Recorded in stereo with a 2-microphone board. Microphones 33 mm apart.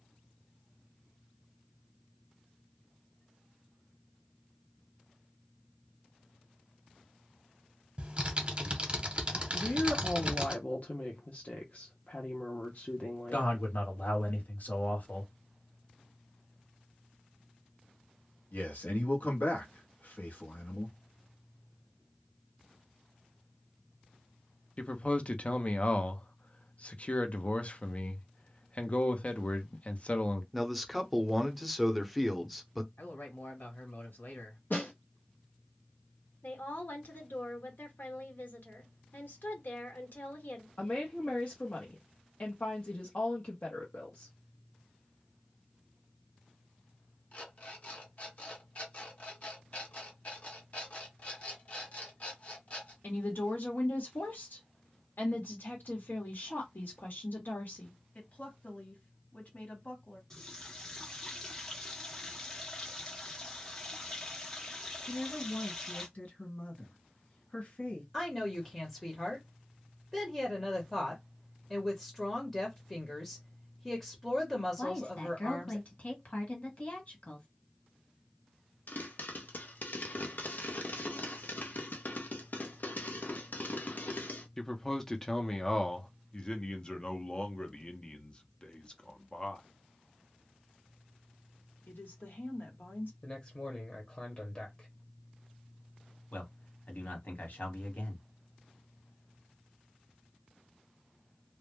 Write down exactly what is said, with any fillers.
We're all liable to make mistakes, Patty murmured soothingly. God would not allow anything so awful. Yes, and he will come back, faithful animal. She proposed to tell me all, secure a divorce from me, and go with Edward and settle in... Now this couple wanted to sow their fields, but... I will write more about her motives later. They all went to the door with their friendly visitor, and stood there until he had... A man who marries for money, and finds it is all in Confederate bills. Any of the doors or windows forced? And the detective fairly shot these questions at Darcy. It plucked the leaf, which made a buckler. She never once looked at her mother. Her faith. I know you can't, sweetheart. Then he had another thought, and with strong, deft fingers, he explored the muscles of her arms. Why is that girl going to take part in the theatricals? She proposed to tell me all. These Indians are no longer the Indians of days gone by. It is the hand that binds. The next morning I climbed on deck. Well, I do not think I shall be again.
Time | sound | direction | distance
8.0 | typing on a keyboard | 35° right (ahead or behind) | 0.7 m
9.5 | a woman speaking | 45° left (ahead or behind) | 0.6 m
13.3 | a man speaking | 60° left (ahead or behind) | 1.1 m
18.5 | a man speaking | 65° left (ahead or behind) | 0.8 m
24.8 | a man speaking | 40° left (ahead or behind) | 0.5 m
30.5 | a man speaking | centre (ahead or behind) | 0.6 m
33.0 | a man speaking | 75° left (ahead or behind) | 1.3 m
34.7 | a snare drum | 70° left (ahead or behind) | 0.7 m
36.4 | a woman speaking | 75° left (ahead or behind) | 1.1 m
40.8 | a woman speaking | 50° left (ahead or behind) | 0.8 m
47.3 | an alarm clock | 45° left (ahead or behind) | 1.0 m
53.0 | a woman speaking | 75° left (ahead or behind) | 1.0 m
58.1 | a woman speaking | 45° left (ahead or behind) | 1.4 m
60.3 | a running tap | 20° left (ahead or behind) | 0.8 m
65.1 | a woman speaking | 45° left (ahead or behind) | 1.5 m
68.1 | a woman speaking | 15° left (ahead or behind) | 0.8 m
74.8 | a woman speaking | 45° left (ahead or behind) | 1.5 m
78.9 | a pop | 60° left (ahead or behind) | 0.6 m
84.6 | a man speaking | 15° left (ahead or behind) | 0.6 m
86.3 | a man speaking | 30° left (ahead or behind) | 0.6 m
91.9 | a woman speaking | 85° left | 1.0 m
93.2 | a man speaking | 25° left (ahead or behind) | 0.7 m
96.3 | a man speaking | 60° left (ahead or behind) | 1.1 m